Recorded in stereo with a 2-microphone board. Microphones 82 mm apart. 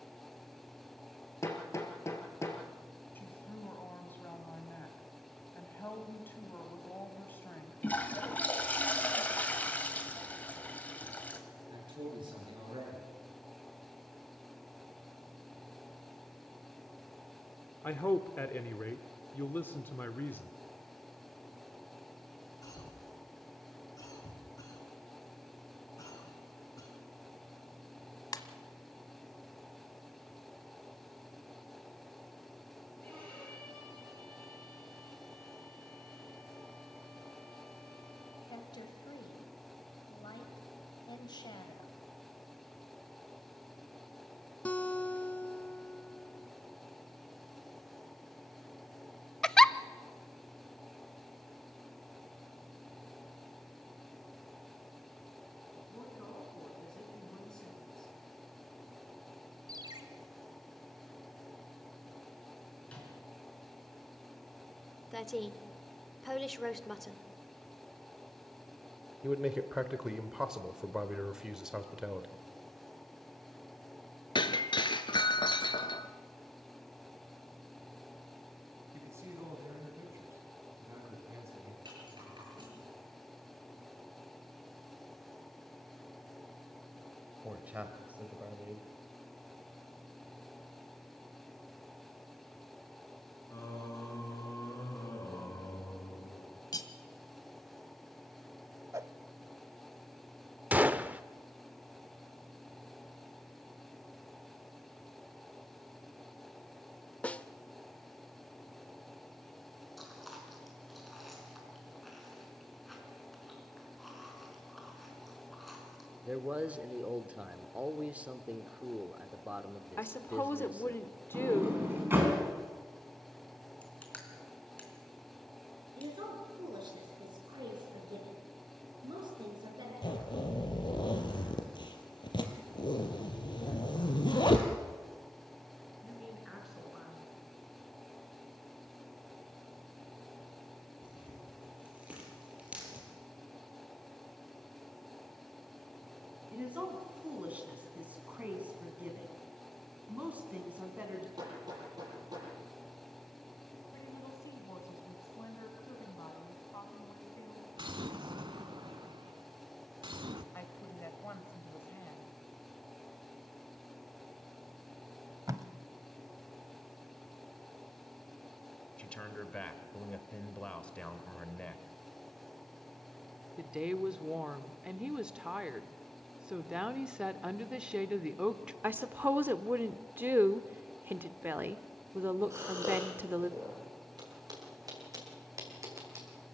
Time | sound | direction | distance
1.4 | hammering | 35° left (ahead or behind) | 2.5 m
3.1 | a woman speaking | 25° left (ahead or behind) | 3 m
7.8 | a toilet flushing | 20° left (ahead or behind) | 1.6 m
11.7 | a man speaking | 75° right (ahead or behind) | 7.5 m
17.8 | a man speaking | 25° left (ahead or behind) | 0.8 m
22.6 | a cough | 45° left (ahead or behind) | 5.5 m
28.3 | a ringtone | 50° left (ahead or behind) | 1.3 m
33.0 | a violin | 20° left (ahead or behind) | 6 m
38.5 | a woman speaking | 65° left (ahead or behind) | 2.5 m
44.6 | a guitar | 15° left (ahead or behind) | 0.6 m
49.4 | a giggle | 10° left (ahead or behind) | 0.5 m
55.8 | a woman speaking | 10° left (ahead or behind) | 5.5 m
59.7 | a ringtone | 55° right (ahead or behind) | 1.5 m
62.9 | a microwave | 15° left (ahead or behind) | 5 m
65.1 | a woman speaking | centre (ahead or behind) | 1.0 m
69.2 | a man speaking | 5° right (ahead or behind) | 1.2 m
74.3 | breaking glass | 80° left | 1.1 m
78.9 | a man speaking | 35° right (ahead or behind) | 4 m
81.8 | a rattle | 70° right (ahead or behind) | 8 m
87.4 | a man speaking | 20° right (ahead or behind) | 1.9 m
93.5 | singing | 35° left (ahead or behind) | 3 m
96.7 | cutlery clinking | 50° left (ahead or behind) | 1.5 m
98.9 | a whoosh | 40° right (ahead or behind) | 0.6 m
100.7 | a gunshot | 20° right (ahead or behind) | 0.6 m
107.2 | a snare drum | 20° left (ahead or behind) | 0.6 m
110.0 | chewing | centre (ahead or behind) | 4.5 m
116.2 | a man speaking | 15° right (ahead or behind) | 0.9 m
120.0 | a woman speaking | 30° left (ahead or behind) | 1.1 m
121.3 | a sliding door | 25° right (ahead or behind) | 5 m
123.8 | crushing | 15° left (ahead or behind) | 3.5 m
126.0 | a woman speaking | 65° right (ahead or behind) | 6 m
130.0 | a zipper | 70° left (ahead or behind) | 2.5 m
136.0 | a woman speaking | 5° right (ahead or behind) | 5.5 m
141.0 | tearing paper | 15° right (ahead or behind) | 6 m
146.5 | a woman speaking | 20° right (ahead or behind) | 4 m
151.4 | hammering | 55° right (ahead or behind) | 10 m
153.9 | a woman speaking | 40° left (ahead or behind) | 3 m
157.8 | an explosion | 80° right | 1.0 m
160.5 | a woman speaking | 30° left (ahead or behind) | 2 m
165.5 | tape being pulled | 45° right (ahead or behind) | 1.0 m
169.0 | a man speaking | 15° left (ahead or behind) | 1.6 m
173.6 | a woman speaking | 10° right (ahead or behind) | 0.9 m
178.8 | a woman speaking | 25° right (ahead or behind) | 0.7 m
182.5 | a gasp | 40° right (ahead or behind) | 8.5 m
184.2 | footsteps | 60° right (ahead or behind) | 6.5 m